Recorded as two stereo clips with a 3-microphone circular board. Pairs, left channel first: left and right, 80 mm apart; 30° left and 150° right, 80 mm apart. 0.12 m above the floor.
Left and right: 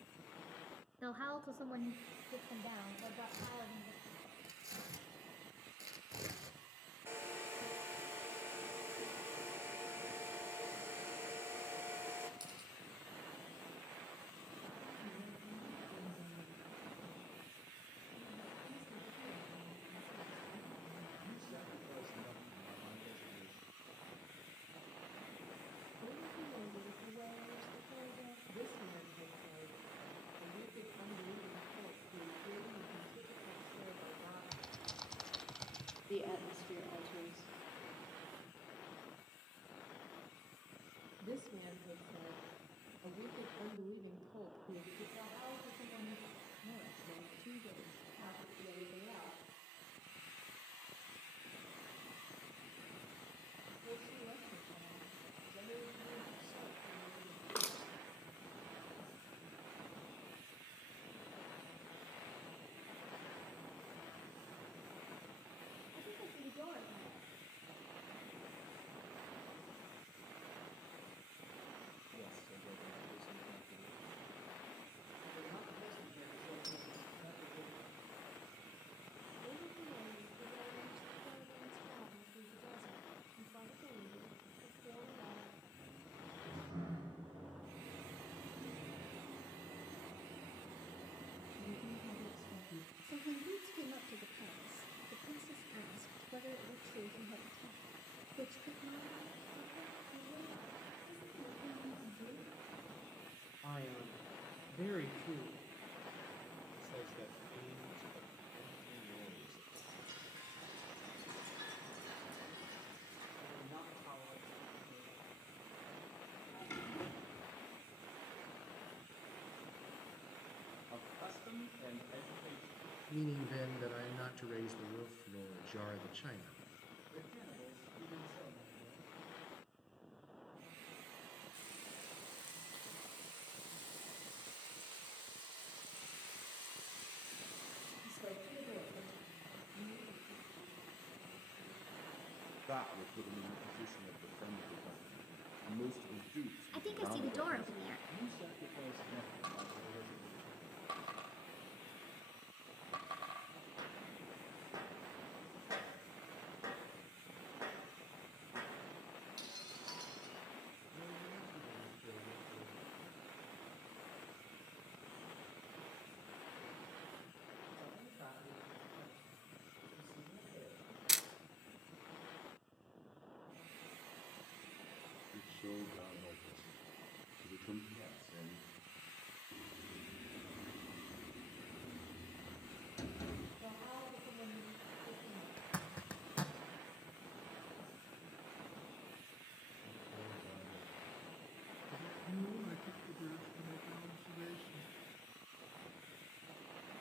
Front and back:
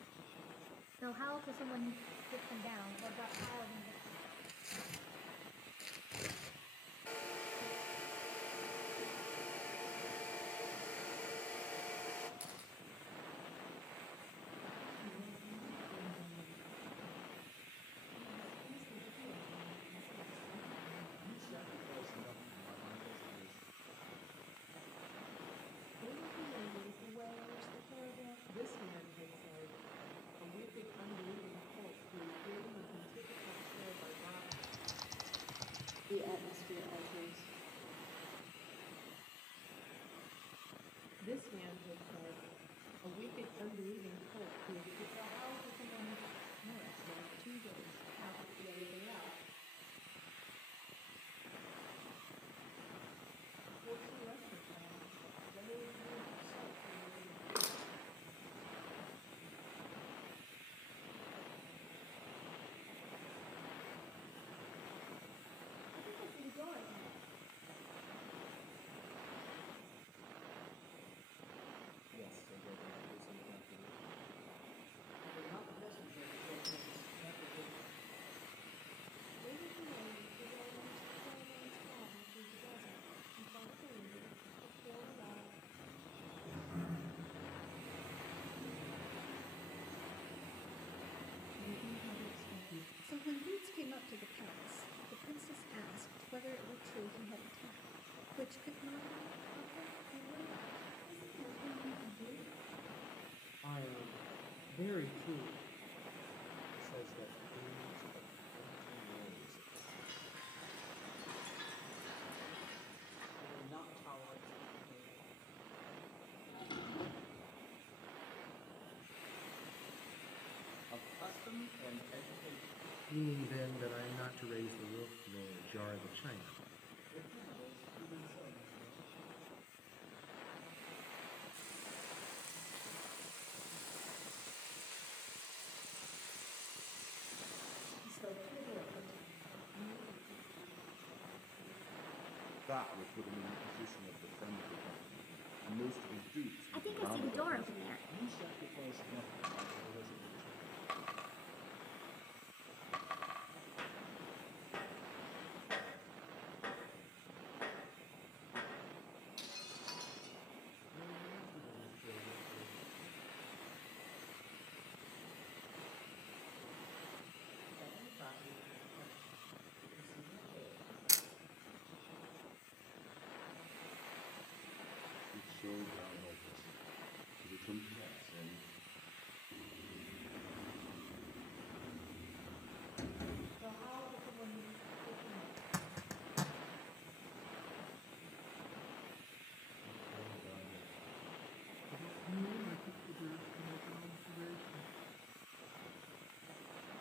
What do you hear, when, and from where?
1.0 s a woman speaking: 155° right, 1.2 m; by 4.0 s 90° right, 3 m
3.0 s tearing paper: 70° right, 1.9 m
7.0 s a hair dryer: 40° right, 1.9 m
12.4 s a camera shutter: 80° right, 6 m
14.8 s a woman speaking: 70° right, 8.5 m
21.2 s a man speaking: 110° right, 5 m
26.0 s a woman speaking: 60° right, 3.5 m
28.5 s a woman speaking: 95° right, 5 m
34.5 s typing on a keyboard: 170° left, 0.8 m
36.1 s a woman speaking: 170° left, 3.5 m
41.2 s a woman speaking: 80° right, 3 m
45.1 s a woman speaking: 75° right, 4.5 m
46.6 s a woman speaking: 60° right, 1.9 m
48.2 s a woman speaking: 110° right, 8 m
53.7 s a woman speaking: 80° right, 6 m
57.5 s crushing: 155° left, 3 m
65.9 s a woman speaking: 145° right, 2.5 m
72.1 s a man speaking: 165° left, 2.5 m
75.2 s a man speaking: 80° right, 7 m
76.6 s breaking glass: 125° right, 6 m
79.4 s a woman speaking: 10° right, 3.5 m
85.7 s a sliding door: 85° right, 9.5 m
91.6 s a woman speaking: 55° left, 2 m
93.0 s a woman speaking: 60° right, 2 m
98.8 s a woman speaking: 75° right, 6.5 m
103.6 s a man speaking: 5° left, 2 m
106.7 s a man speaking: 10° right, 4 m
109.7 s a chime: 85° right, 8.5 m
113.4 s a woman speaking: 45° right, 4.5 m
116.5 s a drawer: 20° left, 3 m
120.9 s a man speaking: 35° right, 5 m
123.1 s a man speaking: 20° left, 1.6 m
127.1 s a man speaking: 5° right, 8.5 m
131.5 s frying: 90° right, 5 m
138.0 s a woman speaking: 50° right, 7.5 m
139.4 s a man speaking: 100° right, 5.5 m
142.7 s a man speaking: 120° right, 1.9 m
146.7 s a woman speaking: 15° right, 1.2 m
148.1 s a man speaking: 155° right, 3 m
149.4 s a dropped coin: 70° right, 4.5 m
153.8 s footsteps: 60° right, 3.5 m; by 158.8 s 35° right, 7 m
159.4 s breaking glass: 120° right, 8.5 m
160.9 s a man speaking: 5° right, 2 m
167.8 s a man speaking: 90° right, 7.5 m
171.1 s a camera shutter: 175° right, 0.6 m
175.3 s a man speaking: 165° right, 3.5 m
177.9 s a man speaking: 30° right, 6.5 m
179.5 s a sliding door: 70° left, 1.7 m
183.6 s a woman speaking: 80° right, 5.5 m
185.6 s a zipper: 160° left, 1.5 m
189.8 s a man speaking: 65° right, 5.5 m
191.9 s a man speaking: straight behind, 1.7 m